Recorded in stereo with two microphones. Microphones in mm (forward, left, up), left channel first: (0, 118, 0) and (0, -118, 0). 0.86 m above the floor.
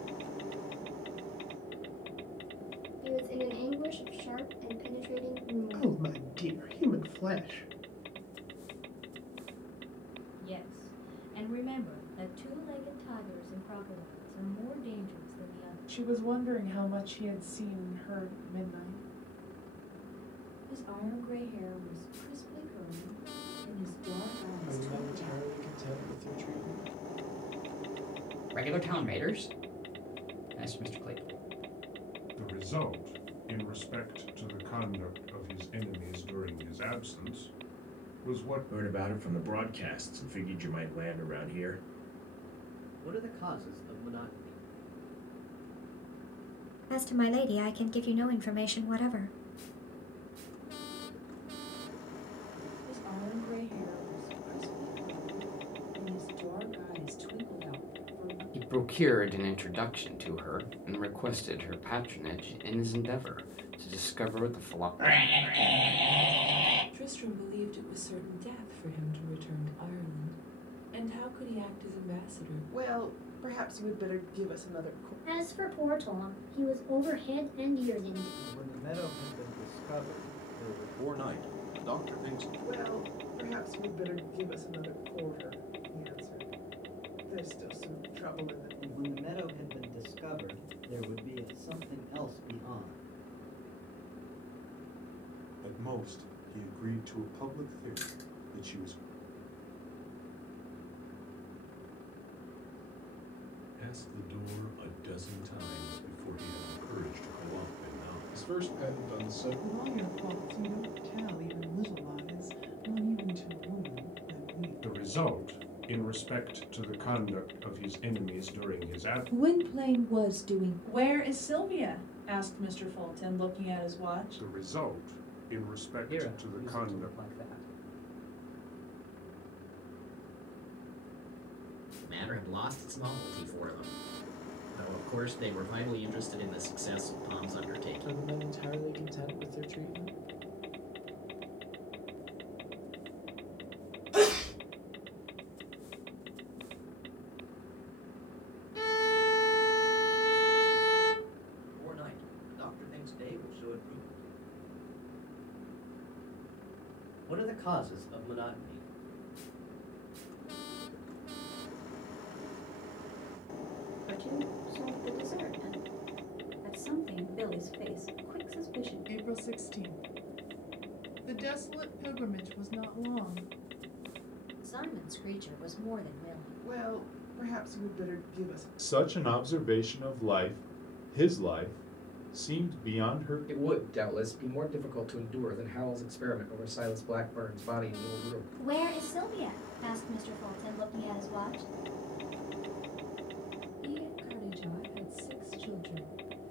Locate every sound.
3.0 s a woman speaking: 10° right (ahead or behind), 1.5 m; by 5.9 s 45° right (ahead or behind), 1.4 m
5.7 s a woman speaking: 5° left (ahead or behind), 1.2 m
10.4 s a woman speaking: 25° left (ahead or behind), 1.0 m
15.9 s a woman speaking: 25° right (ahead or behind), 1.9 m
20.7 s a woman speaking: 30° right (ahead or behind), 1.4 m
24.7 s a man speaking: 35° right (ahead or behind), 1.4 m
28.5 s a man speaking: 5° left (ahead or behind), 1.6 m
32.4 s a man speaking: 25° left (ahead or behind), 0.9 m
38.7 s a man speaking: 40° right (ahead or behind), 0.7 m
43.0 s a man speaking: 40° right (ahead or behind), 0.7 m
46.9 s a woman speaking: 60° left (ahead or behind), 0.5 m
52.9 s a woman speaking: 30° right (ahead or behind), 1.8 m
58.5 s a man speaking: 5° left (ahead or behind), 0.6 m
65.0 s a scream: 20° right (ahead or behind), 1.0 m
66.9 s a woman speaking: 35° right (ahead or behind), 1.5 m
72.7 s a woman speaking: 20° right (ahead or behind), 0.7 m
75.2 s a woman speaking: 25° right (ahead or behind), 1.7 m
78.4 s a man speaking: 10° left (ahead or behind), 0.9 m
81.0 s a man speaking: 20° right (ahead or behind), 0.6 m
82.6 s a woman speaking: 30° right (ahead or behind), 1.4 m
88.8 s a man speaking: 30° right (ahead or behind), 1.0 m
95.6 s a man speaking: 20° right (ahead or behind), 0.9 m
98.0 s chewing: 25° left (ahead or behind), 0.9 m
103.8 s a man speaking: 45° right (ahead or behind), 1.1 m
108.3 s a man speaking: 15° right (ahead or behind), 1.3 m
109.6 s a woman speaking: 5° right (ahead or behind), 1.7 m
114.8 s a man speaking: 25° left (ahead or behind), 1.0 m
119.3 s a woman speaking: 25° right (ahead or behind), 0.5 m
120.8 s a woman speaking: 25° right (ahead or behind), 1.8 m
124.4 s a man speaking: 15° right (ahead or behind), 0.6 m
126.1 s a man speaking: 15° left (ahead or behind), 0.9 m
132.0 s a man speaking: 65° right (ahead or behind), 1.0 m
138.1 s a man speaking: 15° left (ahead or behind), 0.6 m
144.1 s a sneeze: 5° right (ahead or behind), 1.0 m
148.8 s a violin: 15° left (ahead or behind), 0.5 m
151.8 s a man speaking: 35° right (ahead or behind), 1.8 m
157.3 s a man speaking: 35° right (ahead or behind), 1.6 m
164.1 s a woman speaking: 10° right (ahead or behind), 1.4 m
169.1 s a woman speaking: 45° left (ahead or behind), 0.6 m
174.6 s a woman speaking: 15° left (ahead or behind), 0.8 m
176.6 s a woman speaking: 35° right (ahead or behind), 2 m
178.8 s a man speaking: 15° left (ahead or behind), 0.7 m
183.5 s a man speaking: centre (ahead or behind), 1.2 m
188.6 s a woman speaking: 20° left (ahead or behind), 1.4 m
193.8 s a woman speaking: 55° right (ahead or behind), 1.3 m